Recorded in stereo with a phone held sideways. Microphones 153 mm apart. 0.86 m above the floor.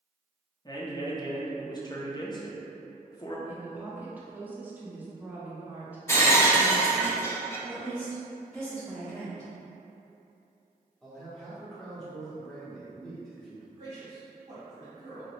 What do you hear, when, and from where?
0.7 s a man speaking: 30° left (ahead or behind), 0.5 m
3.5 s a woman speaking: 10° right (ahead or behind), 0.5 m
6.1 s breaking glass: 15° left (ahead or behind), 0.6 m
7.6 s a woman speaking: 5° left (ahead or behind), 0.6 m
11.0 s a man speaking: centre (ahead or behind), 0.9 m
13.8 s a man speaking: 40° right (ahead or behind), 1.6 m